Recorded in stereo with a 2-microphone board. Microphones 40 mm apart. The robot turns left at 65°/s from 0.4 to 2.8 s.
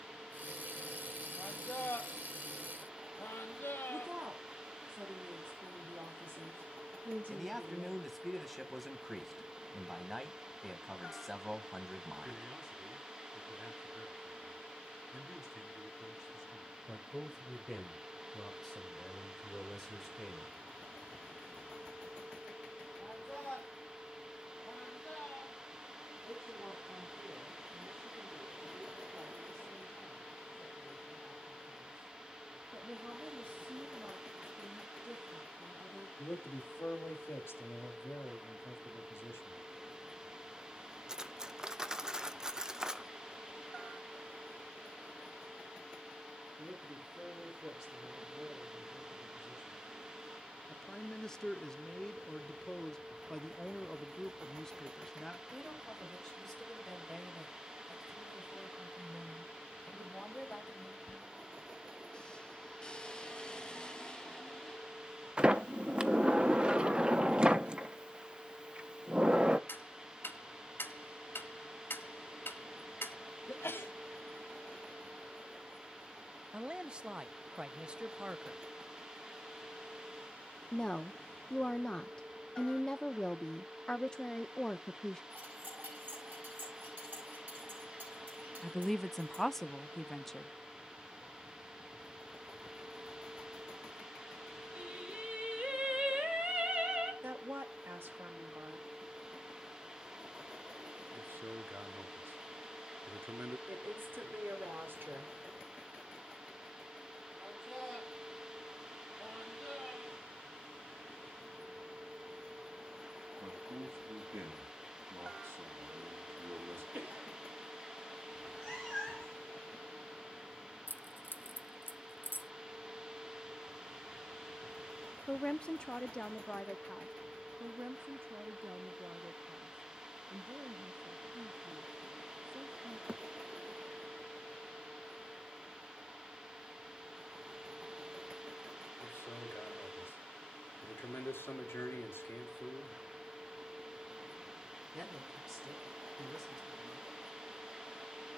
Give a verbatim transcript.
Hands up! Hands up! Look out! Suddenly exclaimed the officers. In the afternoon, the speed of the ship was increased, and by night, they had covered several hundred miles. But both within dropped somewhere into a lesser scale. Hands up! Hands up! Put your work on here, and what you can do is leave the gun at the same time. But Muhammad was soon marked as being different from other. He looked to be firmly fixed in a very uncomfortable position. He looked to be firmly fixed in a very uncomfortable position. A prime minister is made or deposed by the owner of a group of newspapers, not... Little Popovich was still in bed very late, at three or four o'clock in the morning, and would wander about the neighborhood. A landslide, cried Mister Parker. No, you are not, and you never will be, arbitrary or capricious. I believe it's impossible, he ventured. That what? Asked Frowning Bart. If so, God help us. It, tremendous... it instantly aroused her. Both within dropped somewhere into a lesser. For Remsen trotted down the bridle path. For Remsen trotted down the bridle path, enjoying himself deeply, so deeply. If so, God help us. With a tremendous summer journey and scant food. Yet they kept still and listened to him.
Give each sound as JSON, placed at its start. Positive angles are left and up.
{"t": 1.4, "sound": "a man speaking", "azimuth_deg": 150, "distance_m": 0.8}
{"t": 3.9, "sound": "a woman speaking", "side_deg": -40, "distance_m": 3.0}
{"t": 7.3, "sound": "a man speaking", "side_deg": -5, "distance_m": 1.4}
{"t": 12.2, "sound": "a man speaking", "side_deg": -15, "distance_m": 4.0}
{"t": 16.9, "sound": "a man speaking", "side_deg": 0, "distance_m": 3.5}
{"t": 23.0, "sound": "a man speaking", "side_deg": 10, "distance_m": 2.5}
{"t": 26.2, "sound": "a woman speaking", "side_deg": 0, "distance_m": 6.5}
{"t": 32.7, "sound": "a woman speaking", "side_deg": -35, "distance_m": 8.5}
{"t": 36.2, "sound": "a man speaking", "side_deg": 80, "distance_m": 2.0}
{"t": 41.1, "sound": "cutlery clinking", "side_deg": -15, "distance_m": 0.5}
{"t": 46.6, "sound": "a man speaking", "side_deg": -20, "distance_m": 7.5}
{"t": 50.7, "sound": "a man speaking", "side_deg": 15, "distance_m": 0.6}
{"t": 55.5, "sound": "a woman speaking", "side_deg": 0, "distance_m": 4.0}
{"t": 61.1, "sound": "a squeak", "side_deg": 20, "distance_m": 0.7}
{"t": 65.4, "sound": "a sliding door", "side_deg": -25, "distance_m": 0.7}
{"t": 69.7, "sound": "ticking", "side_deg": 60, "distance_m": 1.8}
{"t": 73.5, "sound": "a sneeze", "side_deg": 65, "distance_m": 1.6}
{"t": 76.5, "sound": "a man speaking", "side_deg": -25, "distance_m": 0.5}
{"t": 80.7, "sound": "a woman speaking", "side_deg": 20, "distance_m": 0.6}
{"t": 85.3, "sound": "cutlery clinking", "side_deg": -45, "distance_m": 7.0}
{"t": 88.6, "sound": "a woman speaking", "side_deg": 5, "distance_m": 0.6}
{"t": 94.8, "sound": "singing", "side_deg": -25, "distance_m": 2.5}
{"t": 97.2, "sound": "a woman speaking", "side_deg": -65, "distance_m": 2.0}
{"t": 101.1, "sound": "a man speaking", "side_deg": -60, "distance_m": 0.9}
{"t": 103.7, "sound": "a woman speaking", "side_deg": -55, "distance_m": 3.5}
{"t": 107.3, "sound": "a man speaking", "side_deg": -15, "distance_m": 5.5}
{"t": 113.4, "sound": "a man speaking", "side_deg": -80, "distance_m": 3.5}
{"t": 116.9, "sound": "a cough", "side_deg": -45, "distance_m": 7.0}
{"t": 118.3, "sound": "a cat meowing", "side_deg": -10, "distance_m": 7.0}
{"t": 120.9, "sound": "keys jangling", "side_deg": 50, "distance_m": 0.5}
{"t": 125.3, "sound": "a woman speaking", "side_deg": 25, "distance_m": 0.6}
{"t": 127.6, "sound": "a woman speaking", "side_deg": -55, "distance_m": 0.8}
{"t": 133.1, "sound": "a thud", "side_deg": -25, "distance_m": 0.6}
{"t": 139.0, "sound": "a man speaking", "side_deg": 70, "distance_m": 3.0}
{"t": 144.9, "sound": "a woman speaking", "side_deg": -5, "distance_m": 4.5}